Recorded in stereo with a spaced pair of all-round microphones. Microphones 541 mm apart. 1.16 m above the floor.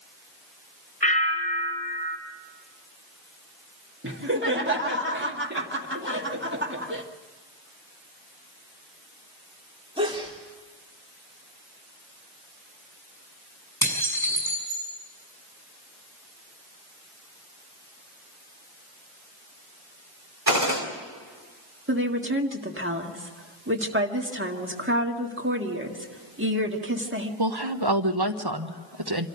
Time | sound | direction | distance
1.0 | a bell | 15° left (ahead or behind) | 2.5 m
4.0 | laughter | 20° right (ahead or behind) | 2 m
10.0 | a sneeze | 10° right (ahead or behind) | 3.5 m
13.8 | dishes clattering | 5° left (ahead or behind) | 6 m
20.5 | a gunshot | 75° right (ahead or behind) | 2.5 m
21.9 | a woman speaking | 20° right (ahead or behind) | 1.8 m
27.4 | a woman speaking | 45° right (ahead or behind) | 1.2 m